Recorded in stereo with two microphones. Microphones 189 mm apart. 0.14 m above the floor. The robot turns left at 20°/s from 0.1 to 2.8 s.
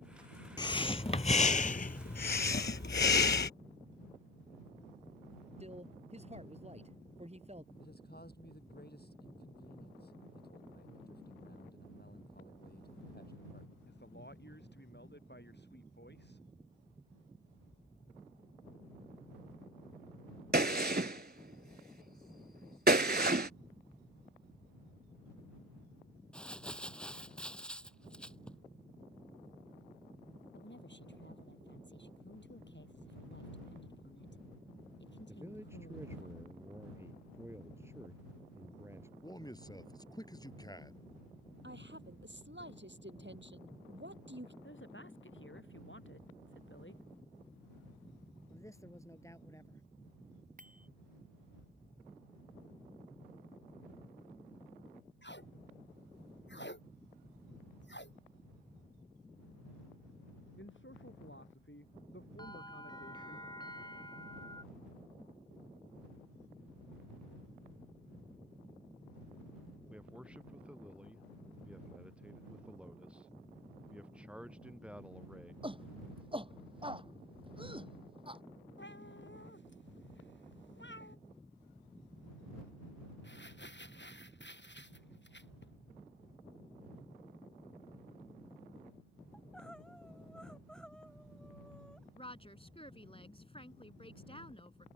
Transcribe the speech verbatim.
Still, his heart was light, for he felt, "It has caused me the greatest inconvenience," he told Wayne, drifting round in a melancholy way to the patched park. "Is the law ears to be melted by your sweet voice?" Treasurer wore a boiled shirt and brass. Warm yourself as quick as you can. I haven't the slightest intention. What do you... There's a basket here if you want it, said Billy. Of this there was no doubt whatever. In social philosophy, the former connotation we have worshipped with the lily, we have meditated with the lotus, we have charged in battle array. Oh, oh, oh. Roger Scurvy Legs frankly breaks down over it.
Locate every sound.
0.6 s breathing: 155° left; by 3.5 s 110° left
5.6 s a man speaking: 35° right (ahead or behind)
7.8 s a man speaking: 55° left (ahead or behind)
13.9 s a man speaking: 60° left (ahead or behind)
20.5 s a gunshot: 55° right (ahead or behind)
26.3 s crumpling: 5° left (ahead or behind)
30.5 s a woman speaking: 70° left (ahead or behind)
35.3 s a man speaking: 15° right (ahead or behind)
39.2 s a man speaking: 20° left (ahead or behind)
41.6 s a woman speaking: 70° right (ahead or behind)
44.6 s a woman speaking: 85° left
48.5 s a man speaking: 15° left (ahead or behind)
50.6 s a bicycle bell: 45° right (ahead or behind)
55.2 s tape being pulled: 70° left (ahead or behind)
60.6 s a man speaking: 80° left
62.4 s a bell: 20° left (ahead or behind)
69.9 s a man speaking: 5° right (ahead or behind)
75.6 s a shout: 25° right (ahead or behind)
78.8 s a cat meowing: 70° left (ahead or behind)
83.2 s crumpling: 70° left (ahead or behind)
89.3 s crying: 5° left (ahead or behind)
92.2 s a woman speaking: 30° left (ahead or behind)